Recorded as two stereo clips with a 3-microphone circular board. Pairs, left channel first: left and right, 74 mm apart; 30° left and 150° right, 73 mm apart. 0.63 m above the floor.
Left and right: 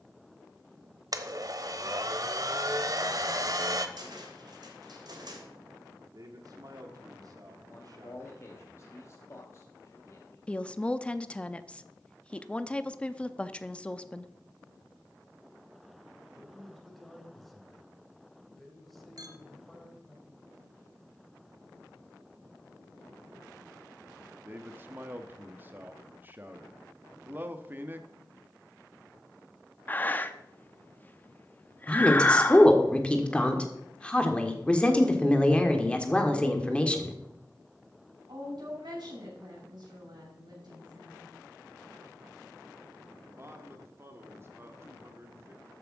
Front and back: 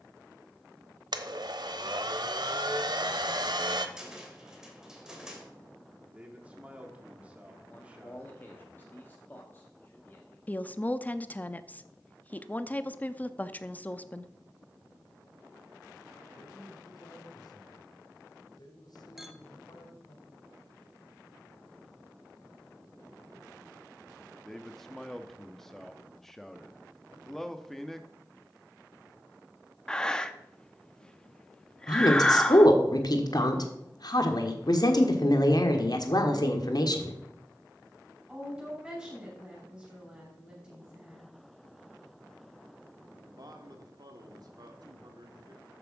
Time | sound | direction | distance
1.1 | a blender | 130° right | 0.9 m
4.0 | a cupboard door | 70° right | 2.5 m
6.1 | a man speaking | 80° right | 1.8 m
7.7 | a man speaking | 75° left | 1.2 m
10.5 | a woman speaking | 45° left | 0.5 m
16.3 | a man speaking | straight ahead | 2.5 m
19.2 | a clink | 65° right | 0.9 m
24.4 | a man speaking | 50° right | 0.9 m
29.9 | breathing | 95° left | 0.6 m
31.9 | a woman speaking | 15° left | 1.6 m
38.3 | a woman speaking | 70° right | 7 m
43.3 | a man speaking | 140° right | 1.9 m